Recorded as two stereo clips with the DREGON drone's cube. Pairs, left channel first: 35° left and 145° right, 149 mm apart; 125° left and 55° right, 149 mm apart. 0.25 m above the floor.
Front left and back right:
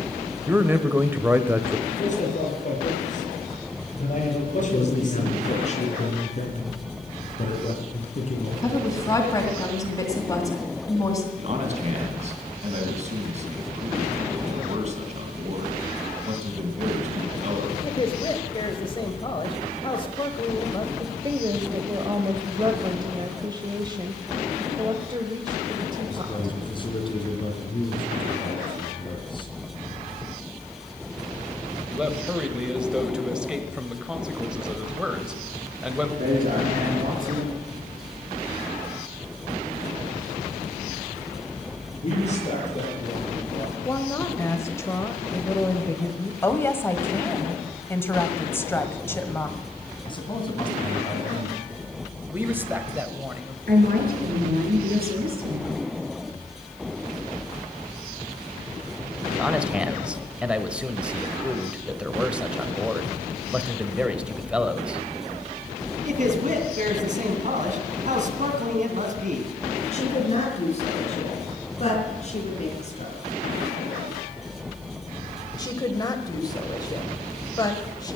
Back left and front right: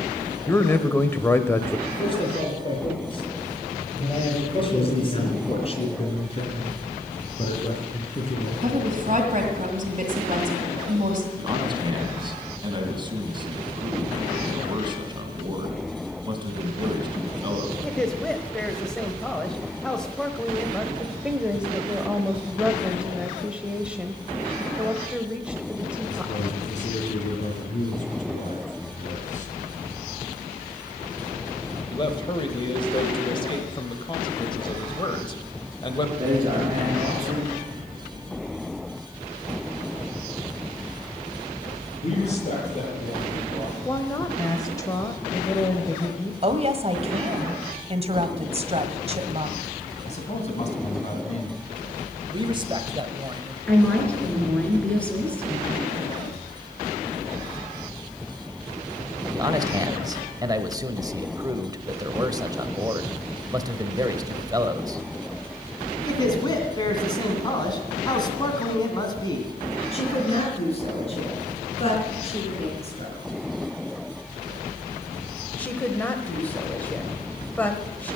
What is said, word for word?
You're never going to ride that trip. Probably fried breadcrumbs and bits of butter and moist. Honest hands, and I would soon see it worse than on board. Must have been worse to develop. If his wrist bears the same polish, how sparkling it must be. Fingers that were almost reverent in their appreciation. Collector reached for the teapot. He left hurriedly as though to escape from the consequences of his words, and went with our man officer. We respect that. Why not? Asked Trot, a little indignantly. Oh, yes, I can, interrupted Striped Chipmunk. I suppose it must have been our own. We respect that warning. I might be warned resist. The honest hands, and I was soon to see it proved that there were such on board, must have been very stupid fellows. If his wit bears the same polish, how sparkling it must be. She would not do so, Jill, but she would make the struggle. She could not do so as yet, but she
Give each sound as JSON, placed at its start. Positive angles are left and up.
{"t": 0.5, "sound": "a man speaking", "azimuth_deg": 165, "distance_m": 0.9}
{"t": 1.9, "sound": "a man speaking", "azimuth_deg": 65, "distance_m": 5.0}
{"t": 4.5, "sound": "a man speaking", "azimuth_deg": 75, "distance_m": 3.0}
{"t": 8.6, "sound": "a woman speaking", "azimuth_deg": -25, "distance_m": 2.0}
{"t": 11.4, "sound": "a man speaking", "azimuth_deg": -110, "distance_m": 3.0}
{"t": 17.8, "sound": "a man speaking", "azimuth_deg": 40, "distance_m": 1.0}
{"t": 21.0, "sound": "a woman speaking", "azimuth_deg": -130, "distance_m": 1.0}
{"t": 26.1, "sound": "a man speaking", "azimuth_deg": 90, "distance_m": 3.0}
{"t": 31.9, "sound": "a man speaking", "azimuth_deg": 135, "distance_m": 1.3}
{"t": 36.2, "sound": "a man speaking", "azimuth_deg": -115, "distance_m": 3.5}
{"t": 42.0, "sound": "a man speaking", "azimuth_deg": 80, "distance_m": 7.5}
{"t": 43.9, "sound": "a woman speaking", "azimuth_deg": 85, "distance_m": 1.0}
{"t": 46.4, "sound": "a woman speaking", "azimuth_deg": -35, "distance_m": 1.5}
{"t": 50.0, "sound": "a man speaking", "azimuth_deg": 85, "distance_m": 3.0}
{"t": 52.3, "sound": "a man speaking", "azimuth_deg": -80, "distance_m": 1.4}
{"t": 53.7, "sound": "a woman speaking", "azimuth_deg": -155, "distance_m": 3.5}
{"t": 59.3, "sound": "a man speaking", "azimuth_deg": -75, "distance_m": 1.0}
{"t": 66.0, "sound": "a man speaking", "azimuth_deg": -175, "distance_m": 2.5}
{"t": 69.9, "sound": "a woman speaking", "azimuth_deg": 75, "distance_m": 4.5}
{"t": 75.6, "sound": "a woman speaking", "azimuth_deg": 55, "distance_m": 1.5}